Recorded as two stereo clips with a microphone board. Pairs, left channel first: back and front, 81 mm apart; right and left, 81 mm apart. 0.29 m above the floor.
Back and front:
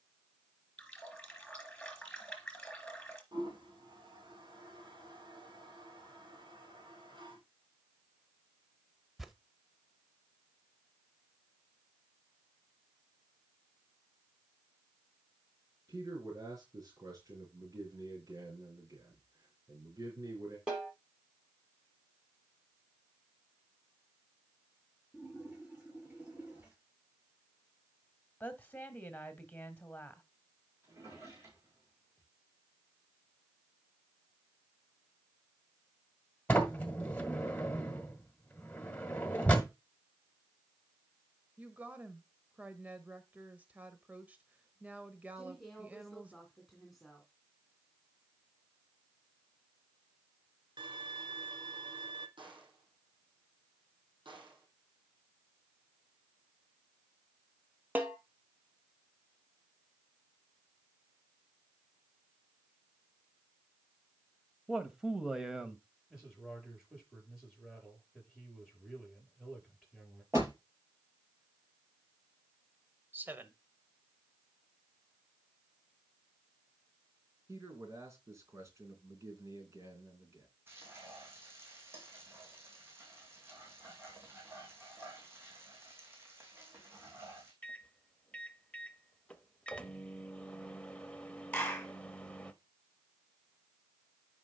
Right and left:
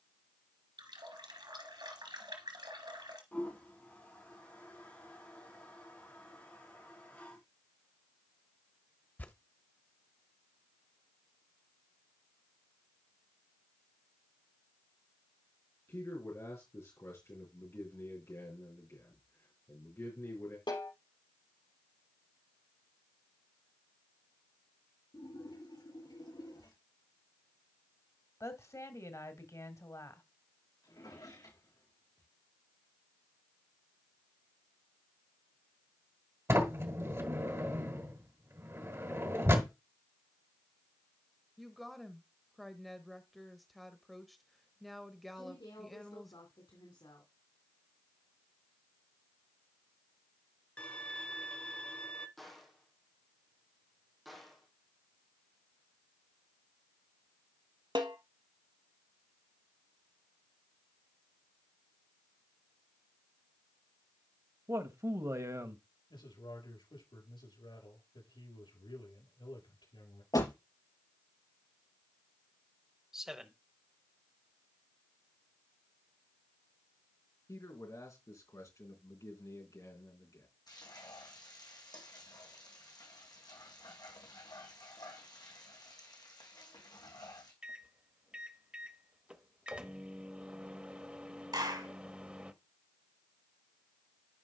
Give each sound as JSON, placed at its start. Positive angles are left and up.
{"t": 0.8, "sound": "a running tap", "azimuth_deg": 100, "distance_m": 3.0}
{"t": 3.3, "sound": "a toilet flushing", "azimuth_deg": -20, "distance_m": 3.0}
{"t": 9.2, "sound": "tearing paper", "azimuth_deg": -80, "distance_m": 0.8}
{"t": 15.9, "sound": "a man speaking", "azimuth_deg": -35, "distance_m": 4.0}
{"t": 20.7, "sound": "a snare drum", "azimuth_deg": -75, "distance_m": 6.0}
{"t": 25.1, "sound": "a splash", "azimuth_deg": -70, "distance_m": 4.0}
{"t": 28.4, "sound": "a woman speaking", "azimuth_deg": -120, "distance_m": 1.8}
{"t": 30.8, "sound": "a drawer", "azimuth_deg": -55, "distance_m": 6.5}
{"t": 36.5, "sound": "a sliding door", "azimuth_deg": 120, "distance_m": 1.7}
{"t": 41.6, "sound": "a woman speaking", "azimuth_deg": 0, "distance_m": 1.0}
{"t": 45.4, "sound": "a woman speaking", "azimuth_deg": -90, "distance_m": 2.5}
{"t": 50.8, "sound": "a violin", "azimuth_deg": -15, "distance_m": 0.9}
{"t": 52.4, "sound": "a gunshot", "azimuth_deg": 0, "distance_m": 3.5}
{"t": 58.0, "sound": "a snare drum", "azimuth_deg": 70, "distance_m": 1.3}
{"t": 64.7, "sound": "a man speaking", "azimuth_deg": 80, "distance_m": 1.1}
{"t": 66.1, "sound": "a man speaking", "azimuth_deg": -80, "distance_m": 7.0}
{"t": 70.3, "sound": "a door slam", "azimuth_deg": -50, "distance_m": 5.5}
{"t": 73.1, "sound": "a man speaking", "azimuth_deg": 15, "distance_m": 1.0}
{"t": 77.5, "sound": "a man speaking", "azimuth_deg": -45, "distance_m": 4.0}
{"t": 80.7, "sound": "frying", "azimuth_deg": -60, "distance_m": 3.5}
{"t": 87.6, "sound": "a microwave", "azimuth_deg": 140, "distance_m": 0.8}
{"t": 91.5, "sound": "a clap", "azimuth_deg": 110, "distance_m": 2.0}